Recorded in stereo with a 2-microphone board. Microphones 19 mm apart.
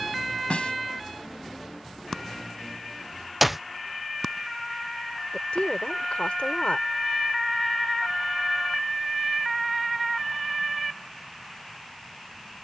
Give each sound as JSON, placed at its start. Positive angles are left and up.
{"t": 0.5, "sound": "a snare drum", "side_deg": 90}
{"t": 3.4, "sound": "a clap", "side_deg": -10}
{"t": 5.3, "sound": "a woman speaking", "side_deg": 75}